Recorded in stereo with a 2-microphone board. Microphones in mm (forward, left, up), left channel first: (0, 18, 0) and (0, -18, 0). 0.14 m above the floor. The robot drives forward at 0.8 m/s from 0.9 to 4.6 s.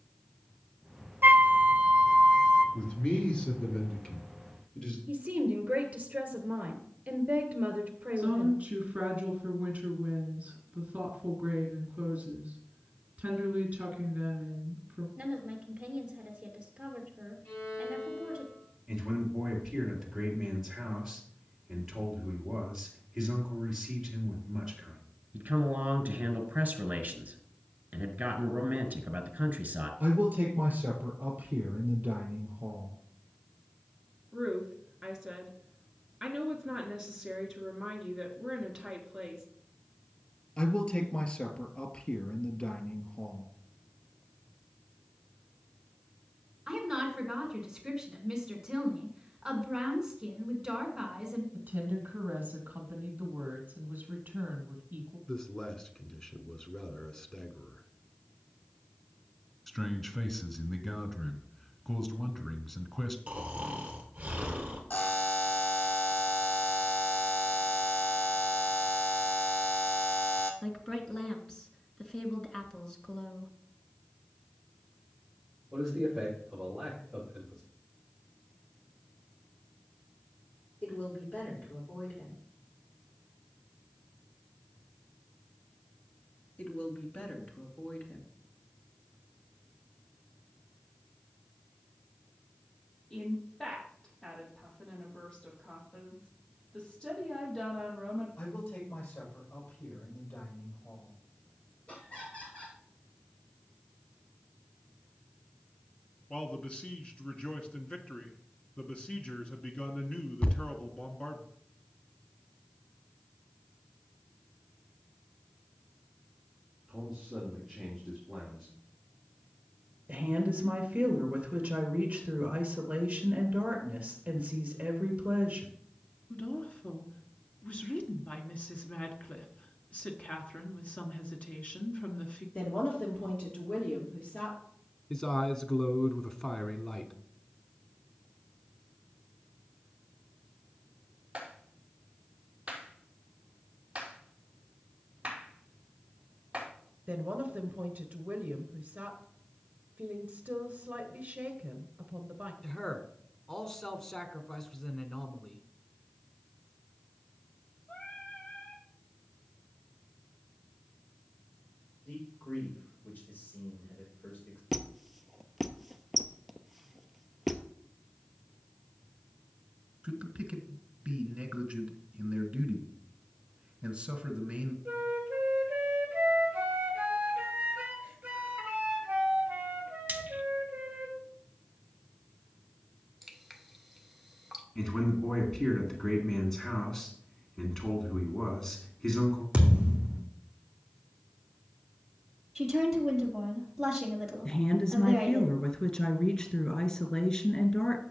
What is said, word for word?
With me, said the mendicant. It is. He seemed in great distress of mind, and begged Mother to pray with him. Some too fragile for winter winds, the thoughtful grave encloses, tenderly tucking them in. For... None of my companions had as yet discovered her, and therefore brought it. And when the boy appeared at the great man's house, and told who he was, his uncle received him with much kindness. He'd come along to handle press relations, and had gotten romantic about the countryside. I will take my supper up here in the dining hall. Ruth, I said, I know it's not necessary to remind you that we're in a tight place. I will take my supper up here in the dining hall. I have not forgot your description of Mister Tilney, a brown skin with dark eyes and... A tender caress accompanied the words and was returned with equal... This last condition was rather a staggerer. Strange faces in the guardroom caused wonderings and questions. Like bright lamps, the fabled apples glow. What is the effect of a lack of emphasis? It will be better to avoid him. It will be better to avoid him. In fact, added Puffin in a burst of confidence, the study I've done on Roman... I will take my supper up here in the dining hall. While the besieged rejoiced in victory, the besiegers had begun anew the terrible bombardment. Holmes suddenly changed his plans. The hand is my feeler with which I reach through isolation and darkness and seize every pleasure. Udolpho was written by Missus Radcliffe, said Catherine with some hesitation from the figure. Then one of them pointed to William, who sat... His eyes glowed with a fiery light. Then one of them pointed to William, who sat, feeling still slightly shaken, upon the bank. To her, all self-sacrifice was an anomaly. Deep grief, which this scene had at first experienced. Could the picket be negligent in their duty, and suffer the main... And when the boy appeared at the great man's house, and told who he was, his uncle... She turned to Winterbourne, blushing a little. The hand is my feeler with which I reach through isolation and dark...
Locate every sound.
1.2 s a flute: 65° right (ahead or behind), 0.5 m; by 2.6 s 20° right (ahead or behind), 1.4 m
2.7 s a man speaking: 35° left (ahead or behind), 2.5 m; by 5.0 s 25° left (ahead or behind), 3.5 m
5.1 s a woman speaking: 35° right (ahead or behind), 2 m
8.2 s a woman speaking: 40° right (ahead or behind), 2.5 m
15.2 s a woman speaking: 25° right (ahead or behind), 3 m
17.4 s a violin: 65° left (ahead or behind), 2.5 m
18.9 s a man speaking: 5° right (ahead or behind), 3.5 m
25.3 s a man speaking: 45° right (ahead or behind), 1.9 m
30.0 s a man speaking: 50° right (ahead or behind), 5 m
34.3 s a woman speaking: 5° right (ahead or behind), 1.9 m
40.6 s a man speaking: 30° left (ahead or behind), 2.5 m
46.7 s a woman speaking: 15° right (ahead or behind), 1.7 m
51.5 s a woman speaking: 45° right (ahead or behind), 3.5 m
55.3 s a man speaking: 20° left (ahead or behind), 1.2 m
59.7 s a man speaking: 5° left (ahead or behind), 1.2 m
63.3 s snoring: 35° right (ahead or behind), 2.5 m
64.9 s a buzzer: 55° left (ahead or behind), 1.1 m
70.6 s a woman speaking: 20° left (ahead or behind), 1.8 m
75.7 s a man speaking: centre (ahead or behind), 6 m
80.8 s a woman speaking: 50° left (ahead or behind), 6 m
86.6 s a woman speaking: 50° left (ahead or behind), 3 m
93.1 s a woman speaking: 20° left (ahead or behind), 4.5 m
98.4 s a man speaking: 65° left (ahead or behind), 6.5 m
101.9 s laughter: 40° left (ahead or behind), 5.5 m
106.3 s a man speaking: 30° left (ahead or behind), 1.6 m
110.4 s a thud: 40° left (ahead or behind), 2 m
116.9 s a man speaking: centre (ahead or behind), 3.5 m
120.1 s a woman speaking: 35° right (ahead or behind), 3 m
126.3 s a woman speaking: 45° left (ahead or behind), 1.6 m
132.6 s a woman speaking: 35° left (ahead or behind), 3.5 m
135.1 s a man speaking: 20° left (ahead or behind), 1.1 m
141.3 s a clap: 25° right (ahead or behind), 4.5 m
147.1 s a woman speaking: 40° right (ahead or behind), 1.5 m
152.6 s a man speaking: 15° left (ahead or behind), 1.1 m
157.9 s singing: 50° left (ahead or behind), 2 m
162.1 s a man speaking: 50° left (ahead or behind), 6 m
164.7 s a squeak: centre (ahead or behind), 0.8 m
170.0 s a man speaking: 30° right (ahead or behind), 1.6 m
174.8 s a flute: 50° right (ahead or behind), 6 m
180.1 s frying: 55° right (ahead or behind), 0.7 m
183.2 s dripping: centre (ahead or behind), 0.9 m
184.8 s a man speaking: 15° left (ahead or behind), 1.7 m
189.5 s a thud: 30° right (ahead or behind), 2 m
192.6 s a woman speaking: 5° right (ahead or behind), 4 m
194.4 s a woman speaking: 25° left (ahead or behind), 2.0 m